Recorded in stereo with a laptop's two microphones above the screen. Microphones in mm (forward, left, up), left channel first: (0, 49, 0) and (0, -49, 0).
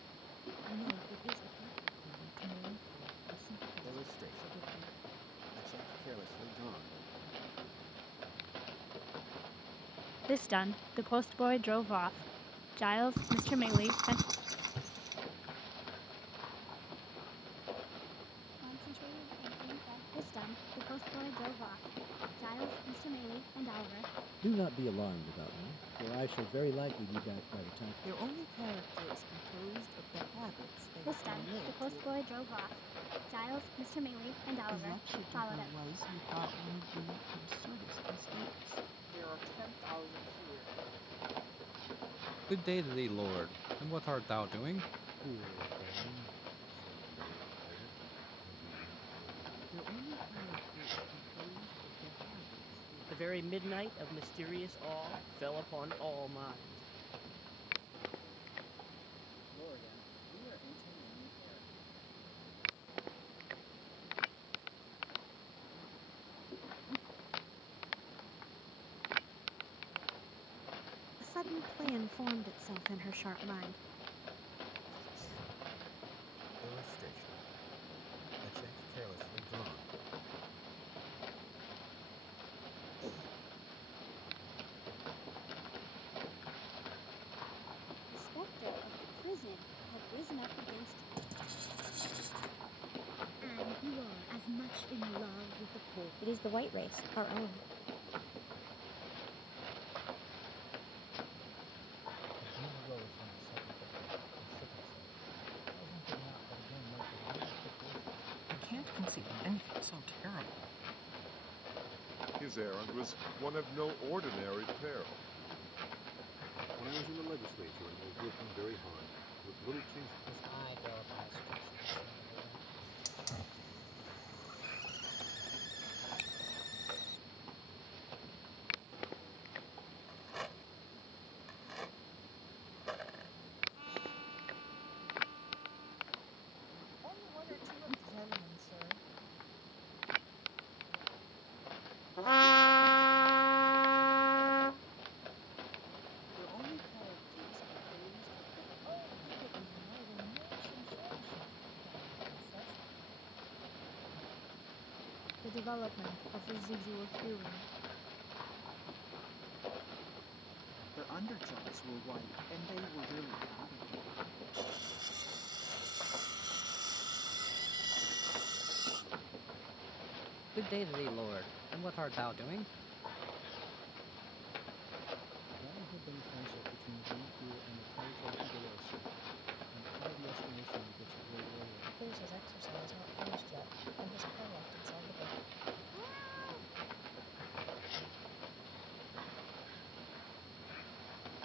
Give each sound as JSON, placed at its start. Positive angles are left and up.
{"t": 0.7, "sound": "a woman speaking", "side_deg": -80}
{"t": 3.8, "sound": "a man speaking", "side_deg": -40}
{"t": 10.3, "sound": "a woman speaking", "side_deg": 10}
{"t": 13.2, "sound": "crumpling", "side_deg": -40}
{"t": 18.6, "sound": "a woman speaking", "side_deg": -75}
{"t": 20.1, "sound": "a woman speaking", "side_deg": 35}
{"t": 24.4, "sound": "a man speaking", "side_deg": 60}
{"t": 28.0, "sound": "a woman speaking", "side_deg": -25}
{"t": 31.1, "sound": "a woman speaking", "side_deg": -25}
{"t": 34.7, "sound": "a woman speaking", "side_deg": -60}
{"t": 39.1, "sound": "a woman speaking", "side_deg": -45}
{"t": 42.5, "sound": "a man speaking", "side_deg": 0}
{"t": 45.2, "sound": "a man speaking", "side_deg": -90}
{"t": 49.7, "sound": "a woman speaking", "side_deg": -35}
{"t": 53.1, "sound": "a man speaking", "side_deg": -5}
{"t": 59.5, "sound": "a man speaking", "side_deg": 55}
{"t": 71.2, "sound": "a woman speaking", "side_deg": -20}
{"t": 74.9, "sound": "a sneeze", "side_deg": 30}
{"t": 76.6, "sound": "a man speaking", "side_deg": -30}
{"t": 83.0, "sound": "a whoosh", "side_deg": -35}
{"t": 88.1, "sound": "a woman speaking", "side_deg": 80}
{"t": 91.2, "sound": "writing", "side_deg": -65}
{"t": 93.4, "sound": "a woman speaking", "side_deg": -10}
{"t": 96.2, "sound": "a woman speaking", "side_deg": 60}
{"t": 102.4, "sound": "a man speaking", "side_deg": 50}
{"t": 108.5, "sound": "a woman speaking", "side_deg": -15}
{"t": 112.4, "sound": "a man speaking", "side_deg": -10}
{"t": 116.8, "sound": "a man speaking", "side_deg": -20}
{"t": 120.3, "sound": "a man speaking", "side_deg": 65}
{"t": 122.8, "sound": "a hiss", "side_deg": 40}
{"t": 126.2, "sound": "a finger snap", "side_deg": 85}
{"t": 130.1, "sound": "a rattle", "side_deg": 0}
{"t": 133.7, "sound": "a trumpet", "side_deg": -85}
{"t": 137.0, "sound": "a woman speaking", "side_deg": -35}
{"t": 142.2, "sound": "a trumpet", "side_deg": 45}
{"t": 146.4, "sound": "a woman speaking", "side_deg": 60}
{"t": 148.8, "sound": "a woman speaking", "side_deg": -65}
{"t": 155.4, "sound": "a woman speaking", "side_deg": 25}
{"t": 161.0, "sound": "a woman speaking", "side_deg": 30}
{"t": 164.5, "sound": "cutlery clinking", "side_deg": -50}
{"t": 170.6, "sound": "a man speaking", "side_deg": 15}
{"t": 175.6, "sound": "a man speaking", "side_deg": -90}
{"t": 182.0, "sound": "a woman speaking", "side_deg": -45}
{"t": 185.9, "sound": "a cat meowing", "side_deg": -15}